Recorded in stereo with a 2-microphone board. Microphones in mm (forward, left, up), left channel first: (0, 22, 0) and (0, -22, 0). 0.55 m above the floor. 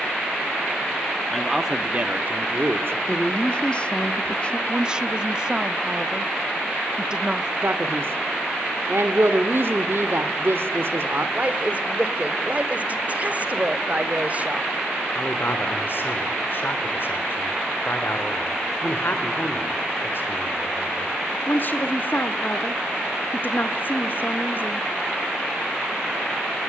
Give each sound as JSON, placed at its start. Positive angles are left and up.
{"t": 1.3, "sound": "a man speaking", "side_deg": 10, "distance_m": 0.9}
{"t": 3.1, "sound": "a woman speaking", "side_deg": 25, "distance_m": 1.2}
{"t": 4.7, "sound": "a woman speaking", "side_deg": -20, "distance_m": 0.7}
{"t": 7.6, "sound": "a man speaking", "side_deg": -55, "distance_m": 1.6}
{"t": 11.3, "sound": "a woman speaking", "side_deg": -35, "distance_m": 1.9}
{"t": 15.2, "sound": "a man speaking", "side_deg": 50, "distance_m": 2.0}
{"t": 21.5, "sound": "a woman speaking", "side_deg": 45, "distance_m": 1.1}